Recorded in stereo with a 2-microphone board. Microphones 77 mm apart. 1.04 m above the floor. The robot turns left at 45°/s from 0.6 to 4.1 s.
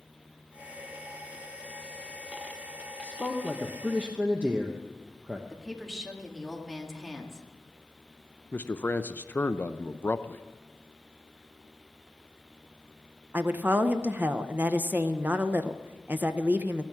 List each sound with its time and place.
3.0 s a man speaking: 30° left, 1.0 m; by 5.4 s 20° right, 1.0 m
5.5 s a woman speaking: centre (ahead or behind), 2 m
8.5 s a man speaking: 25° left (ahead or behind), 0.5 m
13.3 s a woman speaking: 25° right (ahead or behind), 0.7 m